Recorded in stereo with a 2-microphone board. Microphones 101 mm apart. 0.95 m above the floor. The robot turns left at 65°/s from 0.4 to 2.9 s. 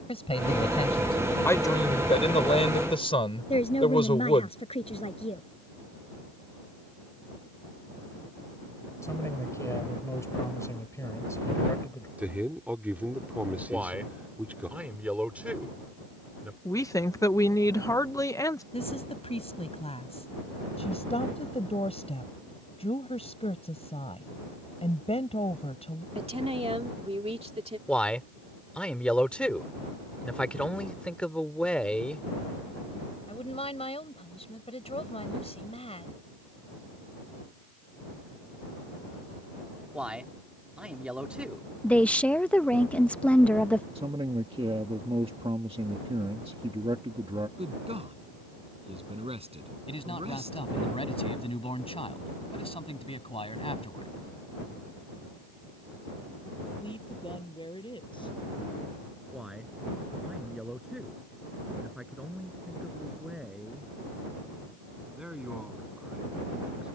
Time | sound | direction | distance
0.1 | a man speaking | 110° left | ?
1.4 | a man speaking | 155° left | ?
3.5 | a woman speaking | 75° left (ahead or behind) | ?
9.0 | a man speaking | 30° left (ahead or behind) | ?
12.2 | a man speaking | 15° right (ahead or behind) | ?
13.7 | a man speaking | 15° right (ahead or behind) | ?
16.6 | a woman speaking | 30° left (ahead or behind) | ?
18.7 | a woman speaking | 75° left (ahead or behind) | ?
20.8 | a woman speaking | 80° left | ?
26.1 | a woman speaking | 75° right (ahead or behind) | ?
27.9 | a man speaking | 10° left (ahead or behind) | ?
33.3 | a woman speaking | 80° left | ?
39.9 | a man speaking | 10° right (ahead or behind) | ?
41.8 | a woman speaking | 10° left (ahead or behind) | ?
44.0 | a man speaking | 65° right (ahead or behind) | ?
47.6 | a man speaking | 75° right (ahead or behind) | ?
49.9 | a man speaking | 65° left (ahead or behind) | ?
56.8 | a woman speaking | 55° left (ahead or behind) | ?
59.3 | a man speaking | 5° right (ahead or behind) | ?
65.2 | a man speaking | 10° right (ahead or behind) | ?